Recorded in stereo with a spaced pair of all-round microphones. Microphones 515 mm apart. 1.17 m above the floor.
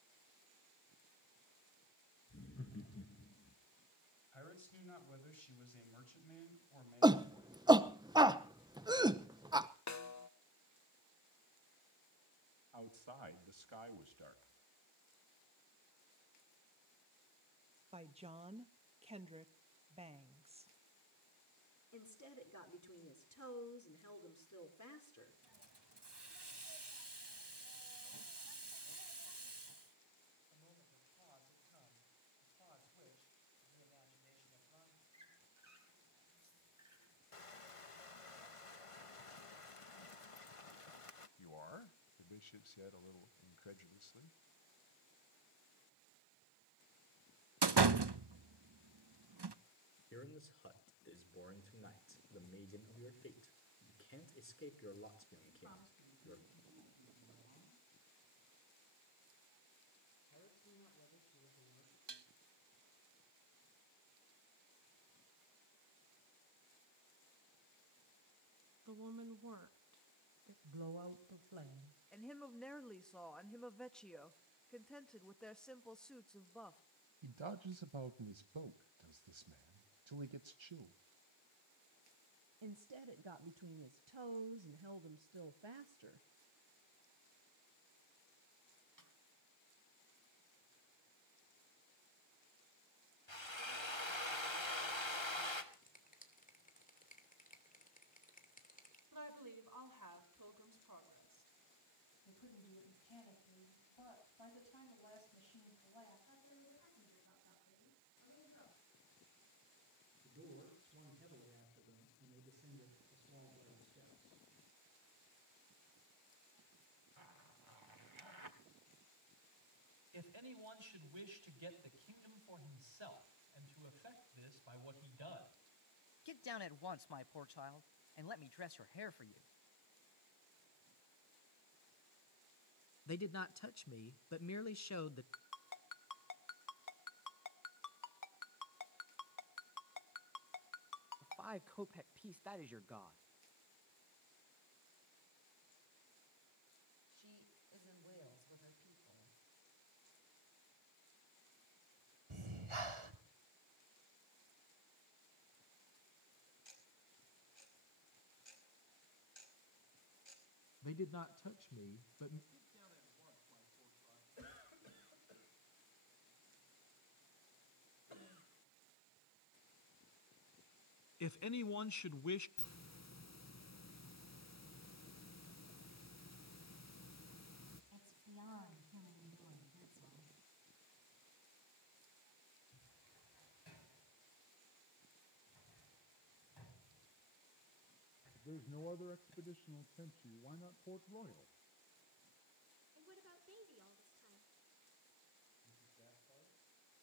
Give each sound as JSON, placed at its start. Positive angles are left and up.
{"t": 2.3, "sound": "laughter", "side_deg": 25, "distance_m": 1.3}
{"t": 4.3, "sound": "a man speaking", "side_deg": 90, "distance_m": 6.5}
{"t": 7.0, "sound": "a shout", "side_deg": -10, "distance_m": 0.7}
{"t": 9.9, "sound": "a snare drum", "side_deg": 35, "distance_m": 0.5}
{"t": 12.7, "sound": "a man speaking", "side_deg": -65, "distance_m": 2.5}
{"t": 17.9, "sound": "a woman speaking", "side_deg": -10, "distance_m": 1.2}
{"t": 21.9, "sound": "a woman speaking", "side_deg": 35, "distance_m": 4.0}
{"t": 25.4, "sound": "a hiss", "side_deg": -50, "distance_m": 1.7}
{"t": 30.5, "sound": "a man speaking", "side_deg": 80, "distance_m": 8.0}
{"t": 35.1, "sound": "a squeak", "side_deg": -30, "distance_m": 6.5}
{"t": 37.3, "sound": "crushing", "side_deg": 85, "distance_m": 1.3}
{"t": 41.4, "sound": "a man speaking", "side_deg": 70, "distance_m": 1.1}
{"t": 47.6, "sound": "a door slam", "side_deg": -50, "distance_m": 0.8}
{"t": 50.1, "sound": "a man speaking", "side_deg": 25, "distance_m": 3.5}
{"t": 55.4, "sound": "a man speaking", "side_deg": 75, "distance_m": 9.0}
{"t": 60.3, "sound": "a man speaking", "side_deg": 35, "distance_m": 6.0}
{"t": 62.1, "sound": "dishes clattering", "side_deg": -55, "distance_m": 0.9}
{"t": 68.8, "sound": "a woman speaking", "side_deg": -35, "distance_m": 1.5}
{"t": 70.6, "sound": "a woman speaking", "side_deg": -70, "distance_m": 2.0}
{"t": 72.1, "sound": "a woman speaking", "side_deg": 0, "distance_m": 1.6}
{"t": 77.2, "sound": "a man speaking", "side_deg": -65, "distance_m": 0.9}
{"t": 82.6, "sound": "a woman speaking", "side_deg": -60, "distance_m": 1.0}
{"t": 89.0, "sound": "a snare drum", "side_deg": -40, "distance_m": 4.5}
{"t": 93.3, "sound": "a drill", "side_deg": 60, "distance_m": 2.5}
{"t": 95.7, "sound": "a finger snap", "side_deg": 15, "distance_m": 3.0}
{"t": 99.1, "sound": "a woman speaking", "side_deg": -40, "distance_m": 5.0}
{"t": 102.2, "sound": "a woman speaking", "side_deg": 60, "distance_m": 10.0}
{"t": 106.3, "sound": "a woman speaking", "side_deg": 35, "distance_m": 8.5}
{"t": 110.2, "sound": "a man speaking", "side_deg": -20, "distance_m": 8.0}
{"t": 117.2, "sound": "a zipper", "side_deg": -65, "distance_m": 2.0}
{"t": 120.1, "sound": "a man speaking", "side_deg": -60, "distance_m": 5.0}
{"t": 126.2, "sound": "a man speaking", "side_deg": 55, "distance_m": 0.6}
{"t": 133.1, "sound": "a man speaking", "side_deg": 35, "distance_m": 0.7}
{"t": 135.3, "sound": "a ringtone", "side_deg": 40, "distance_m": 0.8}
{"t": 141.2, "sound": "a man speaking", "side_deg": -5, "distance_m": 0.8}
{"t": 147.1, "sound": "a woman speaking", "side_deg": -60, "distance_m": 4.5}
{"t": 152.3, "sound": "breathing", "side_deg": -65, "distance_m": 1.8}
{"t": 156.7, "sound": "ticking", "side_deg": 60, "distance_m": 5.5}
{"t": 160.8, "sound": "a man speaking", "side_deg": 40, "distance_m": 0.9}
{"t": 162.5, "sound": "a man speaking", "side_deg": -10, "distance_m": 9.0}
{"t": 164.4, "sound": "a cough", "side_deg": 90, "distance_m": 5.0}
{"t": 171.2, "sound": "a man speaking", "side_deg": 35, "distance_m": 0.5}
{"t": 172.6, "sound": "a hiss", "side_deg": 30, "distance_m": 0.9}
{"t": 177.9, "sound": "a woman speaking", "side_deg": -40, "distance_m": 7.5}
{"t": 182.7, "sound": "a cupboard door", "side_deg": 50, "distance_m": 7.0}
{"t": 188.3, "sound": "a man speaking", "side_deg": 15, "distance_m": 1.1}
{"t": 192.9, "sound": "a woman speaking", "side_deg": -25, "distance_m": 3.5}
{"t": 195.6, "sound": "a man speaking", "side_deg": 10, "distance_m": 8.5}